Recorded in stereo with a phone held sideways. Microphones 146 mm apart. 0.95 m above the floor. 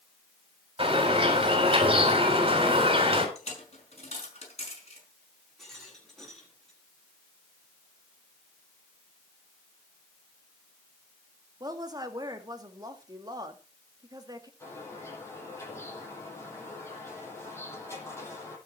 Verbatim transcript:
Well was I where it was of lofty laud, because there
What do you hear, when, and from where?
0.8 s a bird: 35° right (ahead or behind), 4 m
3.4 s a dropped coin: 45° left (ahead or behind), 5.5 m
5.6 s a rattle: centre (ahead or behind), 9.5 m
11.6 s a woman speaking: 25° right (ahead or behind), 1.9 m
14.6 s a bird: 20° left (ahead or behind), 8.5 m